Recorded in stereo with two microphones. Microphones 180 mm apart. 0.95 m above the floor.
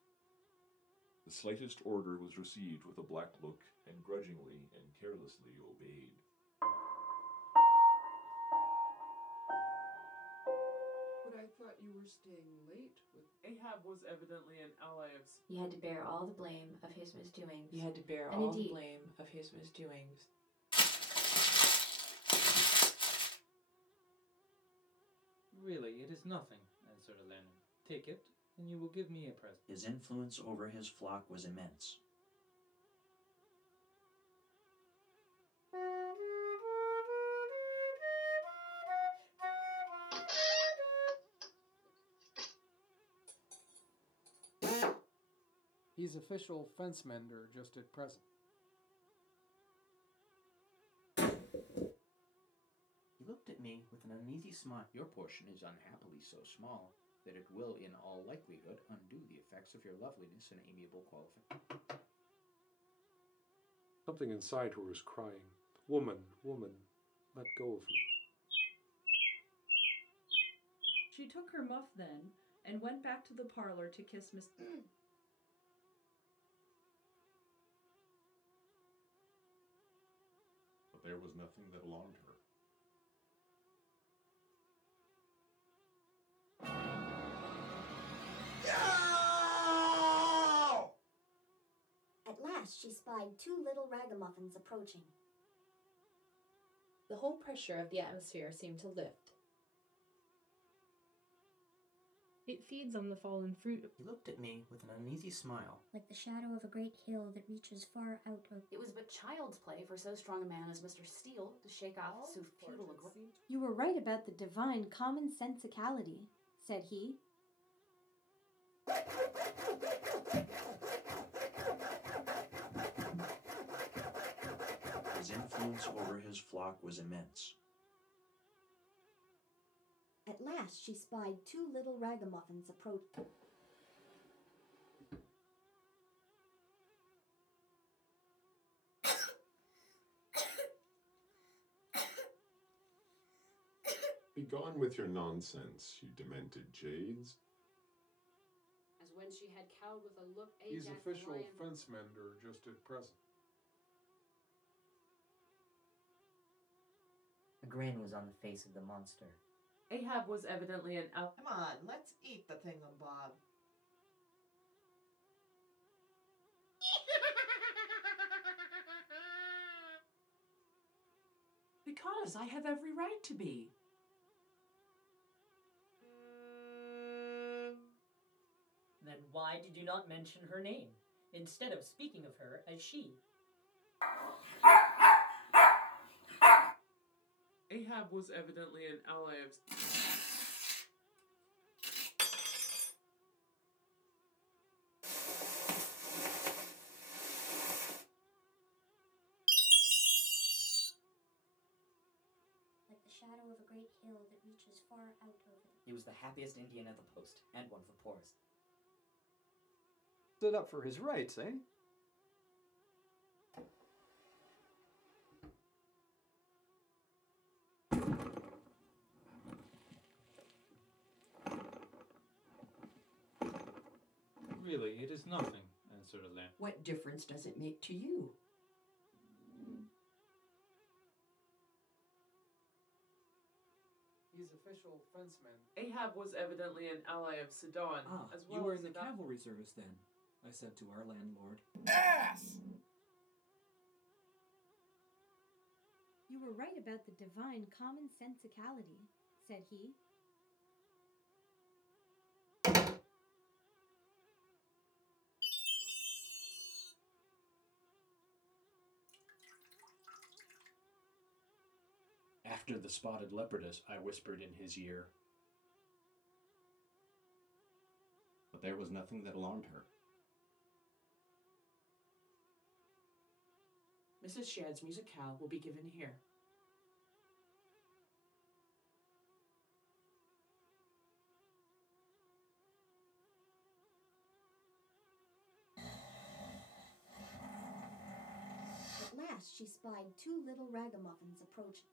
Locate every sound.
1.3 s a man speaking: 50° left (ahead or behind), 0.8 m; by 6.2 s 25° right (ahead or behind), 2 m
6.6 s a piano: centre (ahead or behind), 1.0 m
11.2 s a woman speaking: 15° left (ahead or behind), 2 m
13.4 s a woman speaking: 10° left (ahead or behind), 1.5 m
15.5 s a woman speaking: 20° right (ahead or behind), 1.7 m
17.7 s a woman speaking: 25° right (ahead or behind), 2.5 m
20.7 s crumpling: 30° left (ahead or behind), 0.8 m
25.5 s a man speaking: 25° right (ahead or behind), 1.3 m
29.7 s a man speaking: centre (ahead or behind), 1.6 m
35.7 s a flute: 25° right (ahead or behind), 1.0 m
40.1 s a squeak: 5° right (ahead or behind), 0.8 m
43.3 s cutlery clinking: 15° left (ahead or behind), 2 m
44.6 s a drill: 60° left (ahead or behind), 0.9 m
46.0 s a man speaking: 30° left (ahead or behind), 0.5 m
51.2 s breathing: 80° left, 0.8 m
53.2 s a man speaking: 5° left (ahead or behind), 1.1 m
54.9 s a man speaking: 55° left (ahead or behind), 0.8 m
61.5 s knocking: centre (ahead or behind), 1.7 m
64.1 s a man speaking: 5° right (ahead or behind), 0.6 m
67.5 s a bird: 20° left (ahead or behind), 1.0 m
71.1 s a woman speaking: 75° left (ahead or behind), 0.9 m
74.6 s throat clearing: centre (ahead or behind), 2 m
80.9 s a man speaking: 30° right (ahead or behind), 1.2 m
86.6 s a chime: 5° left (ahead or behind), 2.5 m
88.6 s a scream: 20° right (ahead or behind), 2.5 m
92.2 s a woman speaking: 10° right (ahead or behind), 2 m
97.1 s a woman speaking: 30° right (ahead or behind), 2.5 m
102.5 s a woman speaking: 45° right (ahead or behind), 0.6 m
104.0 s a man speaking: 20° right (ahead or behind), 0.9 m
105.9 s a woman speaking: 65° right (ahead or behind), 0.7 m
108.7 s a woman speaking: 20° right (ahead or behind), 1.4 m
112.1 s a woman speaking: 35° right (ahead or behind), 1.8 m
113.5 s a woman speaking: 25° left (ahead or behind), 0.7 m
118.9 s scissors: 20° right (ahead or behind), 0.6 m
125.1 s a man speaking: centre (ahead or behind), 1.6 m
130.3 s a woman speaking: 65° left (ahead or behind), 0.8 m
133.1 s a drawer: centre (ahead or behind), 2 m
139.0 s a cough: 70° left (ahead or behind), 1.1 m
144.4 s a man speaking: centre (ahead or behind), 2 m
149.0 s a woman speaking: 5° left (ahead or behind), 3 m
150.7 s a man speaking: 5° left (ahead or behind), 1.7 m
157.6 s a man speaking: 10° left (ahead or behind), 2 m
159.9 s a woman speaking: 10° right (ahead or behind), 0.8 m
161.4 s a woman speaking: 25° right (ahead or behind), 2.5 m
166.8 s laughter: 25° left (ahead or behind), 0.6 m
171.9 s a woman speaking: centre (ahead or behind), 1.2 m
176.0 s a violin: 5° left (ahead or behind), 2.5 m
179.0 s a woman speaking: 25° right (ahead or behind), 1.9 m
184.0 s a dog barking: 35° left (ahead or behind), 0.5 m
187.7 s a woman speaking: 75° left (ahead or behind), 0.9 m
189.7 s tearing paper: 35° left (ahead or behind), 1.5 m
192.2 s cutlery clinking: 45° right (ahead or behind), 0.5 m
195.0 s a whoosh: 15° right (ahead or behind), 1.3 m
199.5 s a chime: 50° right (ahead or behind), 0.5 m
202.9 s a woman speaking: centre (ahead or behind), 3 m
205.9 s a man speaking: 20° left (ahead or behind), 1.7 m
210.4 s a man speaking: 15° left (ahead or behind), 0.6 m
213.5 s a drawer: 10° right (ahead or behind), 2.5 m
217.9 s a thud: centre (ahead or behind), 0.6 m
224.5 s a man speaking: 30° left (ahead or behind), 1.1 m
226.6 s a woman speaking: 80° left, 1.2 m
229.1 s a whoosh: 20° right (ahead or behind), 1.7 m
234.3 s a man speaking: 15° right (ahead or behind), 2.5 m
235.8 s a woman speaking: 10° left (ahead or behind), 1.9 m
238.1 s a man speaking: 30° right (ahead or behind), 1.7 m
241.8 s a shout: 45° right (ahead or behind), 0.6 m
246.3 s a woman speaking: 55° left (ahead or behind), 0.6 m
252.6 s a door slam: 20° right (ahead or behind), 0.5 m
255.4 s a chime: 15° left (ahead or behind), 2.5 m
259.1 s dripping: 15° right (ahead or behind), 3 m
262.4 s a man speaking: 50° right (ahead or behind), 1.2 m
268.5 s a man speaking: 40° right (ahead or behind), 1.2 m
274.2 s a woman speaking: centre (ahead or behind), 2 m
285.8 s snoring: 25° left (ahead or behind), 1.1 m
289.0 s a woman speaking: 50° left (ahead or behind), 1.0 m